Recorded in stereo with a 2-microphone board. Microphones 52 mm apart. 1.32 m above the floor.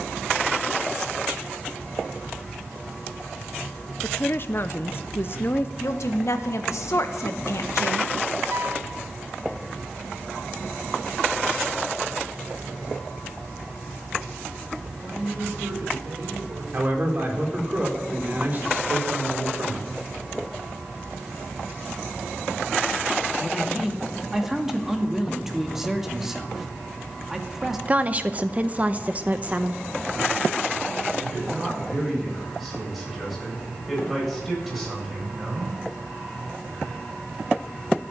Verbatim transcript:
The Kurdish mountains, whose snowy... You'll do nothing of the sort, said Aunt Jane. However, by hook or crook, we managed to take on all the front. I found him unwilling to exert himself. I pressed... Garnish with some thin slices of smoked salmon. It's not very different, Celie suggested. It might stick to something, no?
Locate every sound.
4.0 s a woman speaking: 50° left (ahead or behind), 0.5 m
5.8 s a woman speaking: 75° left (ahead or behind), 1.4 m
8.5 s a piano: 75° right (ahead or behind), 1.5 m
14.8 s a man speaking: 60° right (ahead or behind), 5.5 m
16.7 s a man speaking: 40° right (ahead or behind), 3.5 m
23.4 s a man speaking: 5° right (ahead or behind), 2.0 m
27.9 s a woman speaking: 30° right (ahead or behind), 0.8 m
31.2 s a man speaking: centre (ahead or behind), 8.5 m